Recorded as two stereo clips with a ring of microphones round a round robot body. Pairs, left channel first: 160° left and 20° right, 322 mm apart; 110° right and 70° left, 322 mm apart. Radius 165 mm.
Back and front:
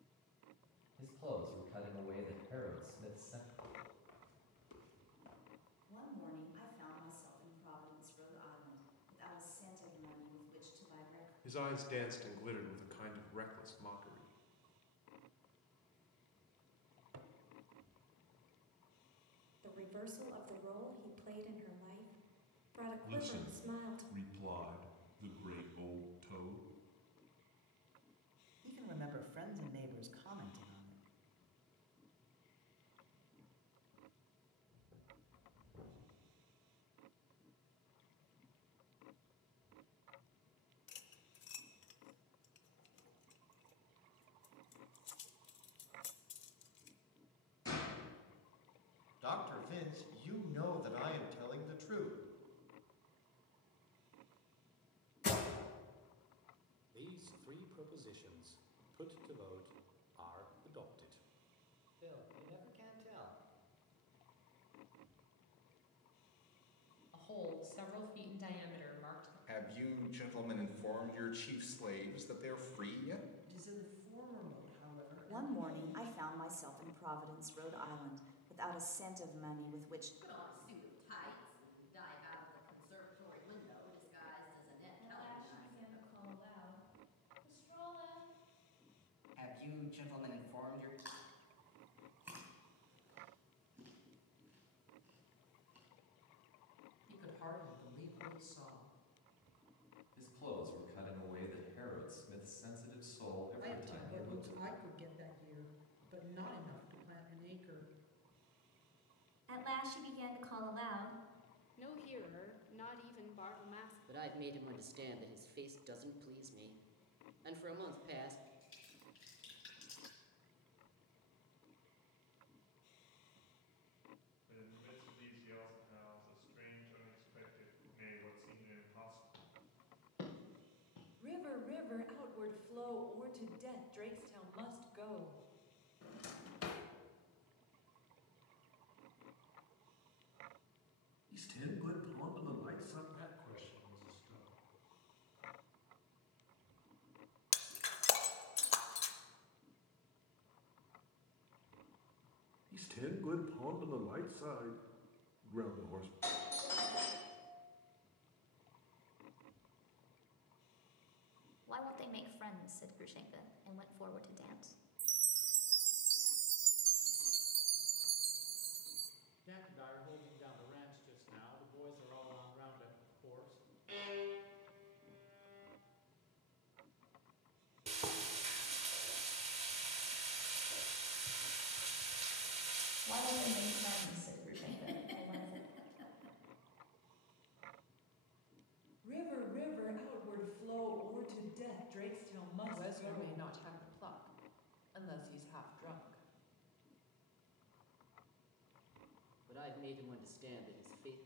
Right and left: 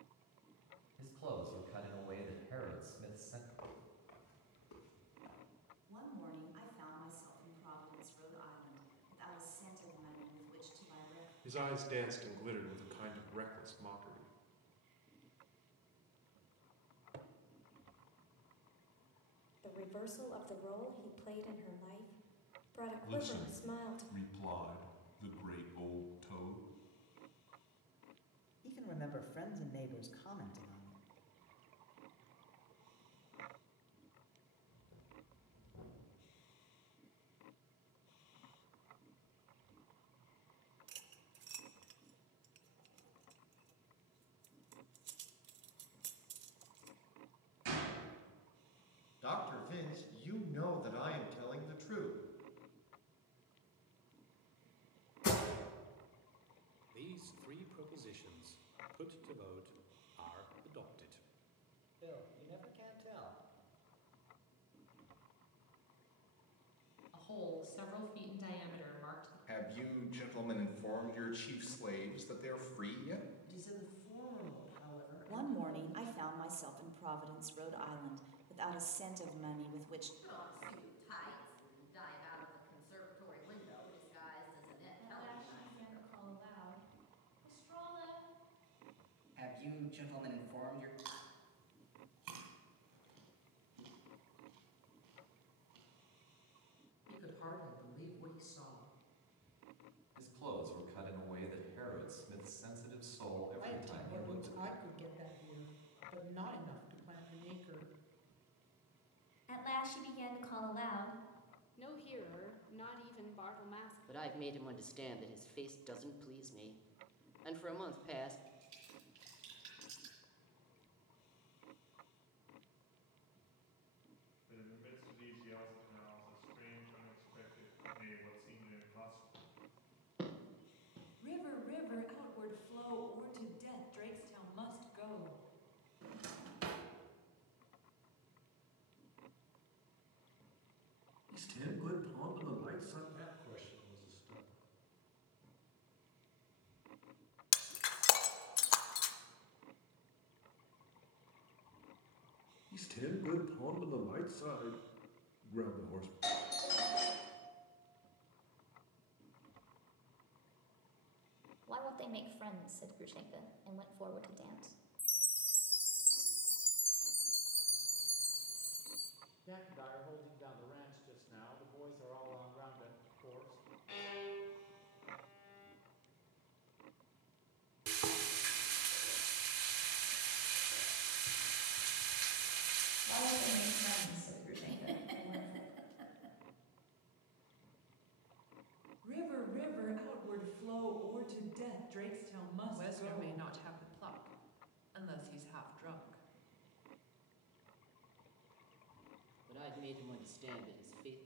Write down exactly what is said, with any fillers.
His clothes were cut in a way that Harold Smith sent them. One morning, I found myself in Providence, Rhode Island, without a cent of money with which to buy bread. His eyes danced and glittered with a kind of reckless mockery. The reversal of the role he played in her life brought a quivering smile to... replied the great old toad. He can remember friends and neighbors commenting on it. Doctor Vince, you know that I am telling the truth. These three propositions, put to vote, are adopted. Bill, you never can tell. A hole several feet in diameter marked... Have you gentlemen informed your chief slaves that they are free yet? It is in the form, however... One morning, I found myself in Providence, Rhode Island, without a cent of money with which... Go suit tights and dive out of the conservatory window disguised as a net television. Have you gentlemen informed your... He could hardly believe what he saw. His clothes were cut in a way that harrowed Smith's sensitive soul every I time he looked at them. I could get that year, but not enough to plant an acre. At last she began to call aloud. No hearer, not even Bartle Mask. But I've made him understand that his face doesn't please me. And for a month past... But in the midst of these yells and howls, a strange, unexpected, nay, what seemed impossible. River, river, outward flow, or to death Drakestown must go. Is ten good pond on the light sun? That question was a stone. Is ten good pond on the light side? Grab the horseman. Why won't they make friends? Said Grushenka, and went forward to dance. Dankenbauer holding down the ranch just now. The boys are all on round it, of course. Why don't they make friends? Said Grushenka, and went River, river, outward flow, or to death Drakestown must go. Wesner may not have the pluck, unless he's half drunk. But I've made him understand that his faith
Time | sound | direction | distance
1.0 | a man speaking | 65° left | 2 m
3.5 | footsteps | 145° right | 5.5 m
5.9 | a woman speaking | 90° left | 5 m
11.4 | a man speaking | 115° left | 1.1 m
17.1 | a cupboard door | 15° left | 0.9 m
19.6 | a woman speaking | 65° right | 1.4 m
23.0 | a man speaking | 80° right | 1.9 m
28.6 | a man speaking | 65° right | 1.1 m
34.7 | breathing | 110° right | 4 m
40.9 | cutlery clinking | 115° left | 0.7 m
47.6 | a gunshot | 80° left | 5.5 m
49.2 | a man speaking | 160° right | 1.8 m
55.2 | an alarm | 145° right | 4.5 m
56.9 | a man speaking | 40° left | 0.9 m
62.0 | a man speaking | 15° left | 1.5 m
67.1 | a woman speaking | 145° right | 2.5 m
69.5 | a man speaking | 155° right | 1.5 m
73.5 | a woman speaking | 90° right | 2.5 m
75.3 | a woman speaking | 40° left | 0.9 m
80.2 | a woman speaking | 140° right | 4.5 m
85.0 | a woman speaking | 95° left | 1.9 m
89.4 | a man speaking | 125° left | 2.5 m
91.0 | chewing | 60° left | 2.5 m
97.1 | a woman speaking | 160° right | 3 m
100.2 | a man speaking | 95° left | 3 m
103.6 | a woman speaking | 10° left | 1.4 m
109.5 | a woman speaking | 55° right | 1.3 m
111.8 | a woman speaking | 160° right | 0.8 m
114.1 | a woman speaking | 30° right | 0.8 m
118.5 | a crack | 105° left | 4 m
124.5 | a man speaking | 155° right | 1.9 m
129.3 | footsteps | 175° left | 3.5 m
131.2 | a woman speaking | 110° right | 1.9 m
136.0 | a drawer | 115° left | 1.0 m
141.3 | a man speaking | 110° left | 2.5 m
143.1 | a man speaking | 130° left | 3 m
147.5 | breaking glass | 135° right | 0.5 m
152.7 | a man speaking | 100° right | 0.9 m
156.2 | a doorbell | 125° right | 2.0 m
161.7 | a woman speaking | 135° left | 1.0 m
165.0 | a chime | 30° right | 0.6 m
169.5 | a man speaking | 175° left | 1.1 m
173.9 | a violin | 85° right | 2.5 m
177.9 | frying | 40° left | 1.1 m
183.1 | a woman speaking | 115° right | 2.5 m
184.6 | a giggle | 90° left | 2.5 m
189.0 | a woman speaking | 100° left | 1.7 m
192.7 | a woman speaking | 85° left | 1.5 m
199.5 | a woman speaking | 45° left | 1.0 m